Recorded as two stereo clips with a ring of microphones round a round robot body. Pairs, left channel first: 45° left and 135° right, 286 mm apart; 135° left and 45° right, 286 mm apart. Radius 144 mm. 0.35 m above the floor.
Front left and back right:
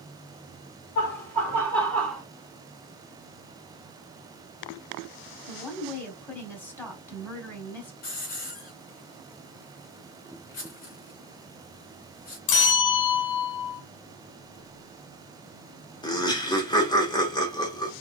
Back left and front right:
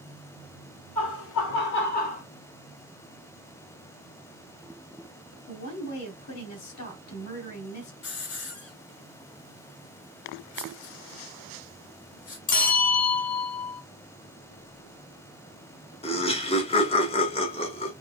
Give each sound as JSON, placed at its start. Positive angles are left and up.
{"t": 0.9, "sound": "laughter", "azimuth_deg": 125, "distance_m": 2.0}
{"t": 5.5, "sound": "a woman speaking", "azimuth_deg": 130, "distance_m": 2.5}
{"t": 8.0, "sound": "a hiss", "azimuth_deg": 95, "distance_m": 2.5}
{"t": 12.5, "sound": "a bell", "azimuth_deg": 70, "distance_m": 0.8}
{"t": 16.0, "sound": "laughter", "azimuth_deg": 100, "distance_m": 1.1}